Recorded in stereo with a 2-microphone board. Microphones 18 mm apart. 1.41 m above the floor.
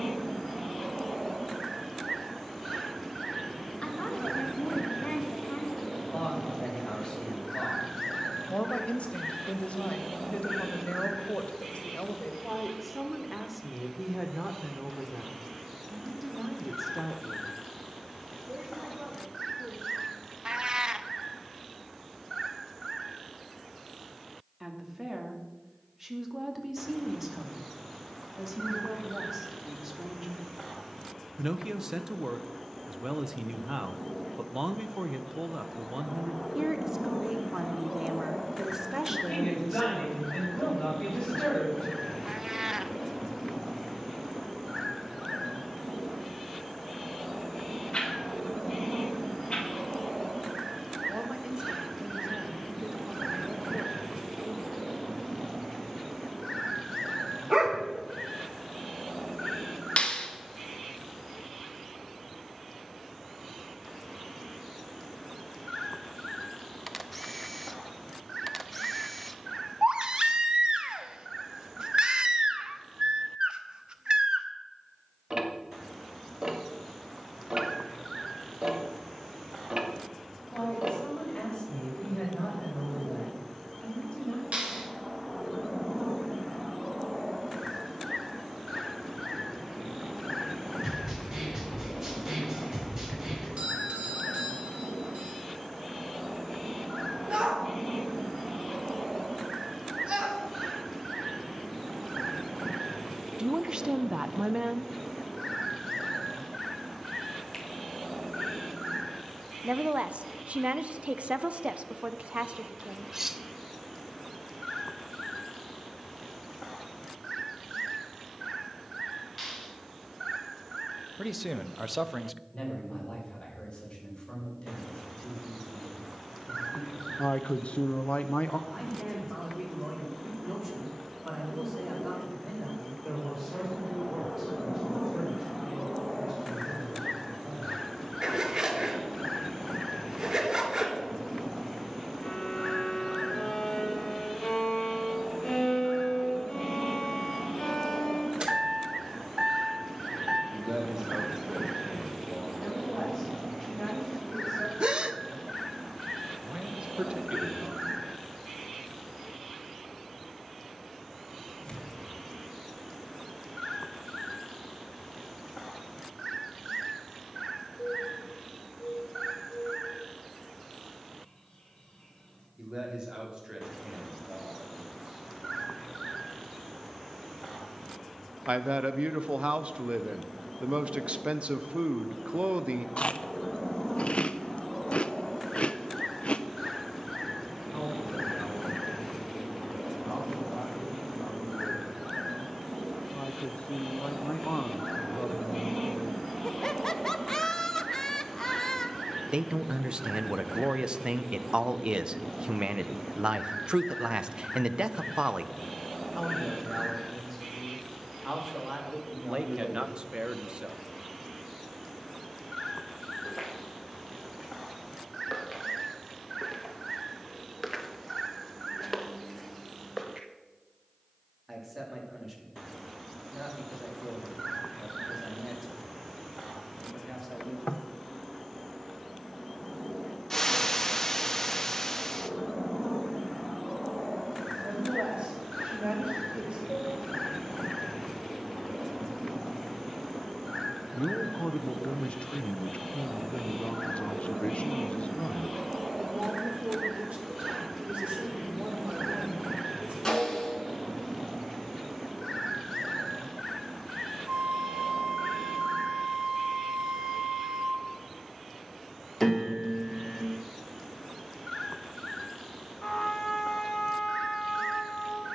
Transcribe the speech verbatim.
Fog affected our city a lot. Or by instinct in design, built upon the narrow court to the elevated. Why, someone asked me if we had not been over that, and I denied it stoutly. Where's my brother, please? At the fair, she was glad to be seen this time, as he was well dressed and a stranger. Pinocchio set to work, as well as he knew how, but long before he had pulled up the one hundred... Here is great fun in glamour, but especially King is dining and will not be disturbed. Or by instinct in design, built upon the narrow court to the elevated. Why, someone asked me if we had not been over that, and I denied it. Do you understand that, my man? Nevertheless, she managed to take several steps before the catastrophe came. Pretty soon, our sufferings... Never in my life have I heard such an infernal din as the two fools made. It freaked me. I could sooner light my... I'm damned fond of people going with cute notions, but I will say I've got to depend on you. There were certainly works which the church gave the Christian hero to perform. He let his outstretched hand fall. Nevertheless, she managed to take several... Why at this particular time? He let his outstretched hand fall at once. I've had a beautiful house to live in, the most expensive food, clothing... How old were you, Alcestis? How shall I live without your love? I could sooner light my arms than love you more today. They don't understand what a glorious thing it all is. Humanity, life, truth at last, and the death of folly. How young Dallas looks, indeed. How shall I live without Blake had not spared himself. I accept my punishment, not because I killed her, but because I meant to kill her. And perhaps I will. Nevertheless, she managed to take... No part of Montgomery's treaty which came within the doctor's observation was as desired. But long before we reached the top, it was ascending one by one. Its...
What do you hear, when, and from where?
3.8 s a woman speaking: 45° left (ahead or behind), 3 m
6.0 s a man speaking: 30° left (ahead or behind), 6 m
8.5 s a woman speaking: 80° left, 1.7 m
12.4 s a woman speaking: 5° left (ahead or behind), 1.3 m
18.5 s a woman speaking: 70° right (ahead or behind), 2 m
20.4 s a cat meowing: 35° right (ahead or behind), 0.7 m
24.6 s a woman speaking: 20° right (ahead or behind), 2.5 m
31.4 s a man speaking: 20° right (ahead or behind), 0.7 m
36.5 s a woman speaking: 20° right (ahead or behind), 1.5 m
39.1 s a woman speaking: 40° left (ahead or behind), 7.5 m
42.3 s a cat meowing: 20° right (ahead or behind), 0.6 m
47.9 s a whoosh: 40° left (ahead or behind), 3 m
51.1 s a woman speaking: 45° right (ahead or behind), 1.9 m
57.5 s a dog barking: 25° right (ahead or behind), 2.0 m
60.0 s a clap: 60° left (ahead or behind), 2.5 m
66.9 s a camera shutter: 5° left (ahead or behind), 0.8 m
69.8 s a baby crying: 40° right (ahead or behind), 1.0 m
75.3 s ticking: 40° right (ahead or behind), 1.6 m
80.5 s a woman speaking: 40° left (ahead or behind), 6 m
84.5 s a clap: 85° right, 5.5 m
90.8 s a snare drum: 25° right (ahead or behind), 6 m
93.6 s a doorbell: 75° right (ahead or behind), 4 m
97.3 s a shout: 60° right (ahead or behind), 3.5 m
103.4 s a woman speaking: 40° right (ahead or behind), 0.5 m
107.5 s a finger snap: 5° left (ahead or behind), 3 m
109.6 s a woman speaking: 85° right, 0.8 m
113.1 s cutlery clinking: 15° right (ahead or behind), 0.7 m
119.4 s a clap: 5° right (ahead or behind), 6.5 m
121.2 s a man speaking: 10° right (ahead or behind), 0.6 m
122.5 s a man speaking: 35° left (ahead or behind), 7.5 m
127.2 s a man speaking: 80° left, 0.6 m
128.7 s a man speaking: 15° right (ahead or behind), 4 m
133.0 s a man speaking: 20° right (ahead or behind), 4.5 m
138.2 s a zipper: 30° right (ahead or behind), 4 m
142.2 s a violin: 25° left (ahead or behind), 1.8 m
148.4 s a chime: 60° right (ahead or behind), 3.5 m
150.5 s a man speaking: 35° right (ahead or behind), 1.5 m
152.6 s a woman speaking: 5° right (ahead or behind), 7 m
154.8 s a gasp: 45° right (ahead or behind), 0.8 m
156.4 s a man speaking: 55° right (ahead or behind), 1.7 m
161.6 s tearing paper: 35° left (ahead or behind), 3 m
167.8 s a bird: 40° left (ahead or behind), 4 m
172.6 s a man speaking: 45° right (ahead or behind), 4 m
178.5 s a man speaking: 70° right (ahead or behind), 0.9 m
183.0 s chewing: 65° left (ahead or behind), 0.7 m
187.7 s a man speaking: 5° left (ahead or behind), 7.5 m
193.1 s a man speaking: 60° left (ahead or behind), 0.7 m
196.4 s laughter: 20° left (ahead or behind), 1.0 m
199.3 s a man speaking: 50° right (ahead or behind), 0.7 m
206.1 s a man speaking: 10° right (ahead or behind), 3 m
209.3 s a man speaking: 45° right (ahead or behind), 1.1 m
213.2 s footsteps: 5° right (ahead or behind), 5 m; by 220.1 s 5° left (ahead or behind), 1.9 m
220.2 s a finger snap: 55° right (ahead or behind), 6 m
221.5 s a man speaking: 10° right (ahead or behind), 4 m
227.7 s knocking: 80° left, 0.6 m
230.3 s frying: 25° left (ahead or behind), 0.8 m
234.6 s a woman speaking: 60° right (ahead or behind), 3 m
236.7 s a cowbell: 35° left (ahead or behind), 3.5 m
240.9 s a man speaking: 65° left (ahead or behind), 0.7 m
246.0 s a woman speaking: 85° right, 4 m
250.1 s a snare drum: 20° left (ahead or behind), 7.5 m
254.3 s a flute: 70° right (ahead or behind), 2 m
259.2 s a piano: 5° left (ahead or behind), 3 m
262.8 s a trumpet: 50° left (ahead or behind), 7.5 m